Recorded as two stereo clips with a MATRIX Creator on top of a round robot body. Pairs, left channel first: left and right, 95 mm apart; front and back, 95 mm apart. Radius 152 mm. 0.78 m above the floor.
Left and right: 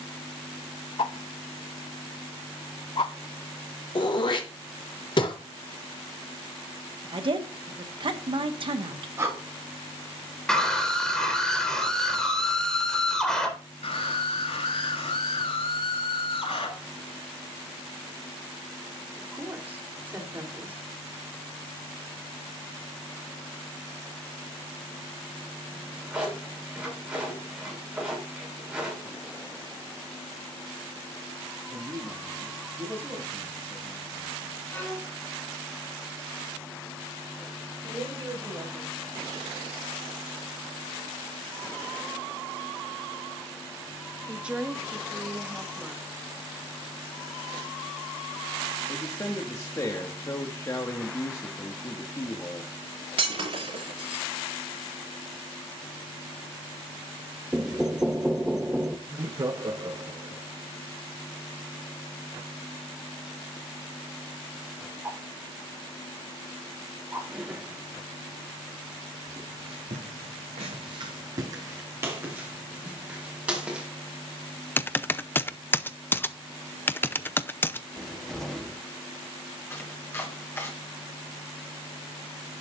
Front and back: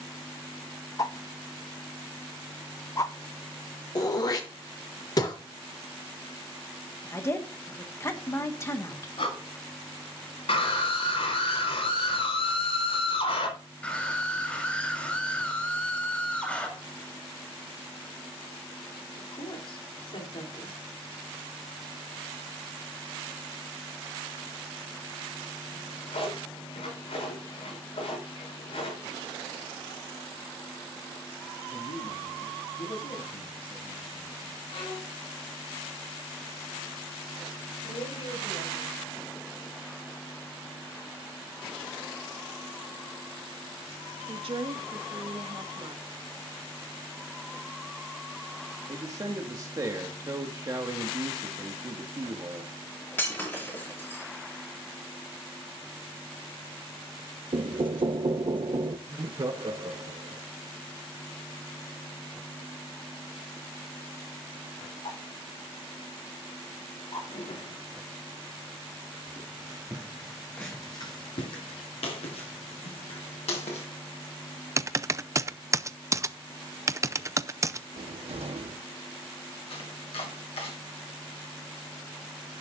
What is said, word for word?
I did. I would cut my tongue out. Of course, said Dumpty. We journeyed for three and a half miles. They descended the stair, Toad shouting abusively through the keyhole.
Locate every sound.
1.0 s a whoosh: 55° left, 0.6 m
4.0 s throat clearing: 50° left, 1.0 m
7.0 s a woman speaking: 60° right, 1.6 m
9.2 s breathing: 30° right, 7.5 m
10.5 s a scream: 5° left, 4.5 m
13.8 s a scream: 80° left, 5.5 m
19.2 s a woman speaking: 20° right, 3.5 m
25.7 s a drawer: 10° right, 6.5 m
31.7 s a man speaking: 25° right, 7 m
34.7 s a violin: 20° left, 6 m
37.8 s a woman speaking: 35° right, 7 m
44.3 s a woman speaking: 165° right, 1.8 m
48.9 s a man speaking: 140° left, 1.6 m
53.2 s breaking glass: 70° right, 6 m
57.5 s knocking: 170° right, 1.0 m
59.1 s laughter: 140° right, 1.0 m
65.0 s a whoosh: 20° right, 7.5 m
67.2 s a drawer: 10° right, 1.9 m
69.3 s footsteps: 135° right, 1.3 m; by 73.9 s 10° right, 2.5 m
74.8 s typing on a keyboard: 145° left, 0.7 m
78.0 s a cupboard door: 175° left, 1.3 m
79.7 s chopping: 25° left, 2 m